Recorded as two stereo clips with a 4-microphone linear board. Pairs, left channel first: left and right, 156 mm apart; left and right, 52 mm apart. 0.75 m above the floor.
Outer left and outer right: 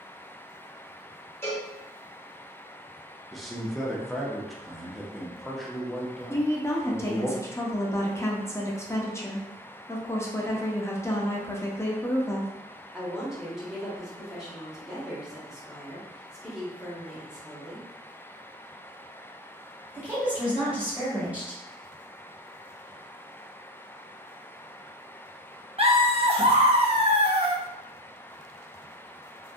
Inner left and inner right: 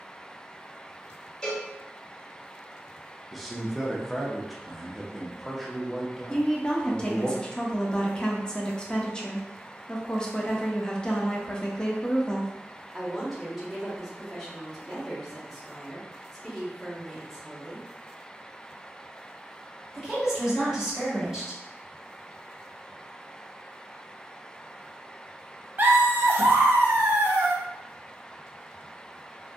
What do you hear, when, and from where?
1.4 s a cowbell: 15° left (ahead or behind), 1.1 m
3.3 s a man speaking: centre (ahead or behind), 0.5 m
6.3 s a woman speaking: 15° left (ahead or behind), 0.5 m
12.9 s a woman speaking: 5° right (ahead or behind), 1.3 m
19.9 s a woman speaking: 10° right (ahead or behind), 1.5 m
25.8 s laughter: 40° right (ahead or behind), 0.6 m